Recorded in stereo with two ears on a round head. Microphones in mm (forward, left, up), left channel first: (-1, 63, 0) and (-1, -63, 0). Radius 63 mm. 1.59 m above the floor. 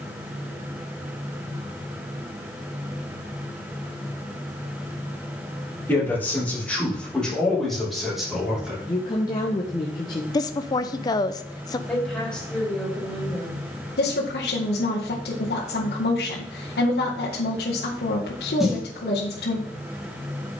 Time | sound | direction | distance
5.9 | a man speaking | 15° left (ahead or behind) | 5 m
8.9 | a woman speaking | 30° left (ahead or behind) | 1.3 m
10.3 | a woman speaking | 25° left (ahead or behind) | 0.8 m
11.9 | a woman speaking | 10° left (ahead or behind) | 3.5 m
14.0 | a woman speaking | 85° left | 1.9 m
18.6 | a snare drum | 5° right (ahead or behind) | 3.5 m